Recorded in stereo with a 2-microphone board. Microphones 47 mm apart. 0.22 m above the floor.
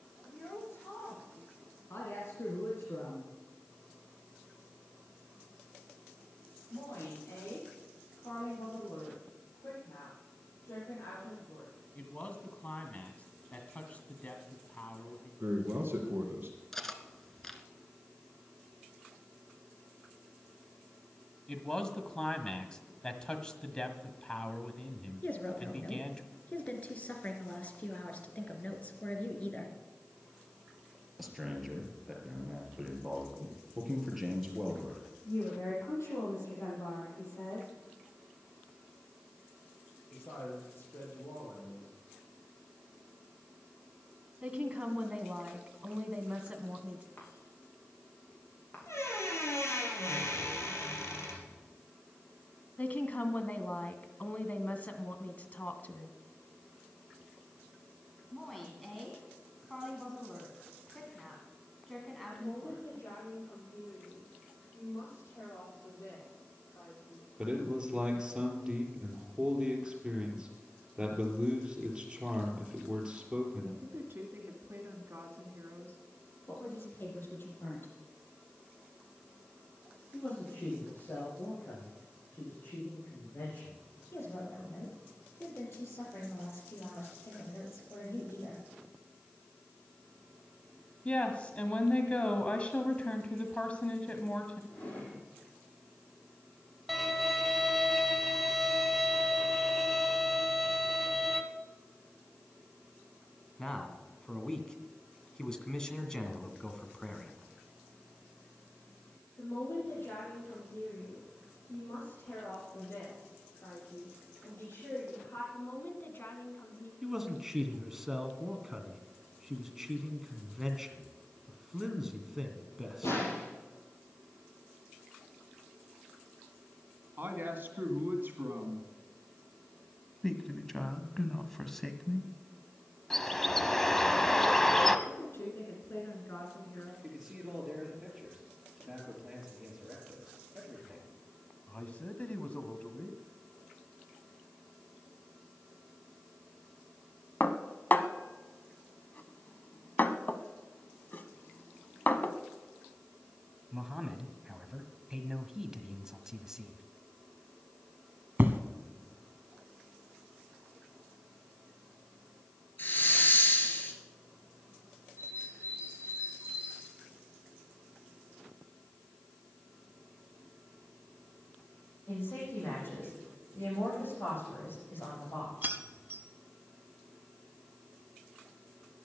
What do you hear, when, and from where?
0.2 s a woman speaking: 65° left (ahead or behind), 9.5 m
1.9 s a woman speaking: 60° left (ahead or behind), 3 m
6.7 s a woman speaking: 80° left, 7 m
11.9 s a man speaking: 35° left (ahead or behind), 1.7 m
15.4 s a man speaking: 50° right (ahead or behind), 1.5 m
16.7 s cutlery clinking: 10° left (ahead or behind), 1.4 m
21.5 s a man speaking: 15° left (ahead or behind), 1.6 m
25.2 s a woman speaking: 30° left (ahead or behind), 3 m
31.2 s a man speaking: 5° right (ahead or behind), 4 m
35.2 s a woman speaking: 80° left, 8 m
40.1 s a man speaking: 60° left (ahead or behind), 7.5 m
44.4 s a woman speaking: 25° right (ahead or behind), 1.7 m
47.2 s a chime: 50° left (ahead or behind), 6.5 m
48.9 s a squeak: 80° left, 3 m
52.8 s a woman speaking: 35° left (ahead or behind), 1.6 m
58.3 s a woman speaking: 5° left (ahead or behind), 2 m
62.3 s a woman speaking: 80° left, 8.5 m
67.4 s a man speaking: 15° right (ahead or behind), 4 m
73.8 s a woman speaking: 50° right (ahead or behind), 2 m
76.5 s a woman speaking: 55° left (ahead or behind), 7 m
80.1 s a man speaking: 50° left (ahead or behind), 6.5 m
84.1 s a woman speaking: 70° left (ahead or behind), 6.5 m
91.0 s a woman speaking: 30° left (ahead or behind), 1.2 m
94.7 s a drawer: 35° left (ahead or behind), 5.5 m
96.9 s a violin: 5° left (ahead or behind), 1.5 m
103.6 s a man speaking: 15° left (ahead or behind), 2.5 m
109.4 s a woman speaking: 60° left (ahead or behind), 7 m
115.5 s a woman speaking: 50° left (ahead or behind), 2.5 m
117.0 s a man speaking: 10° right (ahead or behind), 2 m
123.0 s a snare drum: 70° left (ahead or behind), 7.5 m
127.2 s a woman speaking: 45° right (ahead or behind), 2 m
130.2 s a man speaking: 5° left (ahead or behind), 1.4 m
133.1 s a bird: 10° left (ahead or behind), 1.0 m
135.1 s a woman speaking: 60° left (ahead or behind), 3 m
137.0 s a man speaking: 10° right (ahead or behind), 4.5 m
141.7 s a man speaking: 30° left (ahead or behind), 1.1 m
147.4 s dishes clattering: 45° left (ahead or behind), 1.1 m
153.7 s a man speaking: 15° right (ahead or behind), 1.3 m
158.4 s an explosion: 45° right (ahead or behind), 1.1 m
162.8 s a hiss: 45° left (ahead or behind), 2 m
165.2 s a bird: 75° left (ahead or behind), 4.5 m
172.1 s a woman speaking: 55° left (ahead or behind), 9.5 m
175.6 s keys jangling: 45° right (ahead or behind), 1.2 m